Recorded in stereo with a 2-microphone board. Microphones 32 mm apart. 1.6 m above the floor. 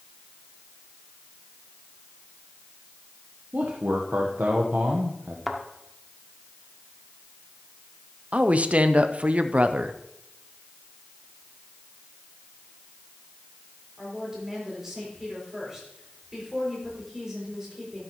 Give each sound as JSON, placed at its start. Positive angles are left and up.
{"t": 3.5, "sound": "a man speaking", "side_deg": -75, "distance_m": 1.2}
{"t": 5.5, "sound": "a thud", "side_deg": 0, "distance_m": 1.3}
{"t": 8.3, "sound": "a woman speaking", "side_deg": -45, "distance_m": 0.6}
{"t": 14.0, "sound": "a woman speaking", "side_deg": -15, "distance_m": 6.5}